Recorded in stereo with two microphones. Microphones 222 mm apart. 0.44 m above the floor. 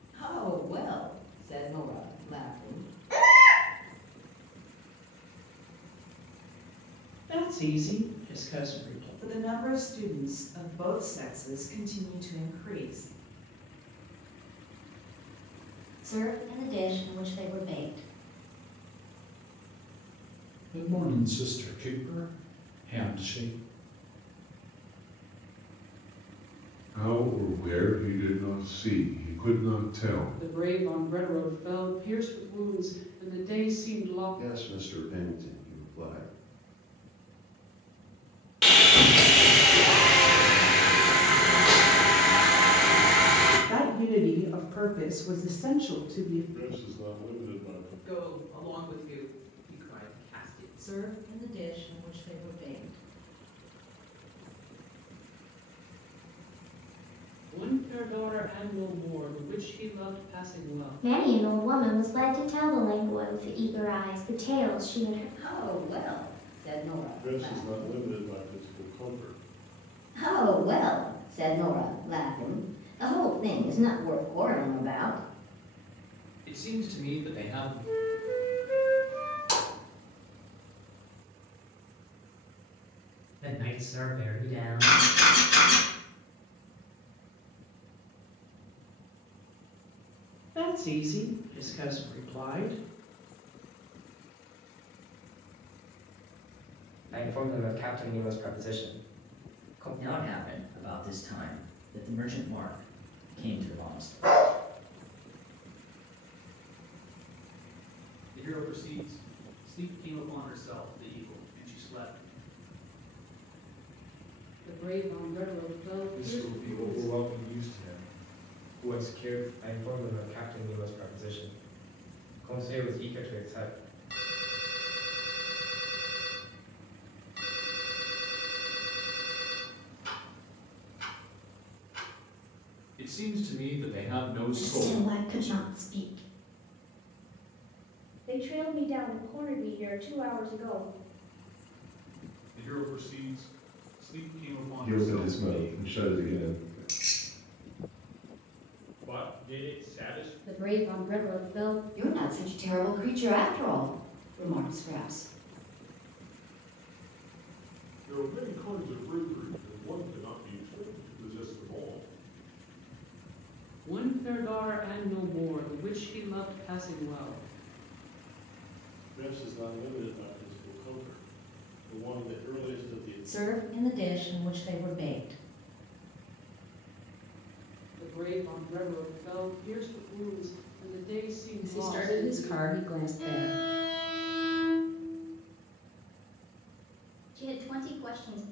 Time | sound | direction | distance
0.1 | a woman speaking | 30° left (ahead or behind) | 1.0 m
3.1 | a baby crying | 45° left (ahead or behind) | 1.2 m
7.3 | a woman speaking | 45° left (ahead or behind) | 1.0 m
9.2 | a woman speaking | 5° left (ahead or behind) | 1.6 m
16.0 | a woman speaking | 30° left (ahead or behind) | 1.9 m
20.7 | a man speaking | 35° right (ahead or behind) | 1.1 m
26.9 | a man speaking | 15° left (ahead or behind) | 1.9 m
30.4 | a woman speaking | 15° left (ahead or behind) | 1.9 m
34.4 | a man speaking | 40° left (ahead or behind) | 1.6 m
38.6 | sawing | centre (ahead or behind) | 0.6 m
43.7 | a woman speaking | 20° left (ahead or behind) | 1.0 m
46.5 | a man speaking | 10° right (ahead or behind) | 0.8 m
48.0 | a woman speaking | 40° left (ahead or behind) | 1.2 m
50.8 | a woman speaking | centre (ahead or behind) | 1.8 m
57.5 | a woman speaking | 35° right (ahead or behind) | 0.9 m
61.0 | a woman speaking | 20° left (ahead or behind) | 1.8 m
65.3 | a woman speaking | 40° left (ahead or behind) | 1.0 m
67.2 | a man speaking | 10° left (ahead or behind) | 1.3 m
70.2 | a woman speaking | 30° right (ahead or behind) | 1.1 m
76.5 | a man speaking | 40° left (ahead or behind) | 1.2 m
77.8 | a flute | 5° left (ahead or behind) | 0.9 m
79.5 | a splash | 40° left (ahead or behind) | 1.9 m
83.4 | a man speaking | 30° right (ahead or behind) | 1.3 m
84.8 | a camera shutter | 50° left (ahead or behind) | 1.4 m
90.5 | a woman speaking | 10° left (ahead or behind) | 0.8 m
97.1 | a man speaking | 5° left (ahead or behind) | 1.7 m
100.0 | a man speaking | 35° right (ahead or behind) | 1.1 m
104.2 | a dog barking | 5° left (ahead or behind) | 1.5 m
108.3 | a man speaking | 45° left (ahead or behind) | 1.9 m
114.7 | a woman speaking | 30° left (ahead or behind) | 1.2 m
116.1 | a man speaking | 10° left (ahead or behind) | 1.3 m
119.6 | a man speaking | 5° right (ahead or behind) | 1.2 m
124.1 | a ringtone | 50° right (ahead or behind) | 0.8 m
130.1 | ticking | 55° right (ahead or behind) | 0.6 m
133.0 | a man speaking | 15° right (ahead or behind) | 1.4 m
134.6 | a woman speaking | 20° right (ahead or behind) | 0.8 m
138.3 | a woman speaking | 20° right (ahead or behind) | 0.9 m
142.6 | a man speaking | 35° left (ahead or behind) | 1.9 m
144.8 | a man speaking | 30° right (ahead or behind) | 0.9 m
146.9 | keys jangling | 45° right (ahead or behind) | 0.9 m
149.1 | a man speaking | 20° left (ahead or behind) | 1.1 m
150.5 | a woman speaking | 5° left (ahead or behind) | 1.9 m
151.9 | a woman speaking | 25° right (ahead or behind) | 1.1 m
158.1 | a man speaking | 20° right (ahead or behind) | 1.2 m
163.9 | a woman speaking | 5° left (ahead or behind) | 0.8 m
169.2 | a man speaking | 30° left (ahead or behind) | 1.7 m
173.2 | a woman speaking | 35° left (ahead or behind) | 0.8 m
178.0 | a woman speaking | 25° left (ahead or behind) | 1.6 m
181.6 | a woman speaking | 15° left (ahead or behind) | 0.7 m
183.2 | a violin | centre (ahead or behind) | 0.7 m
187.3 | a woman speaking | 15° left (ahead or behind) | 1.2 m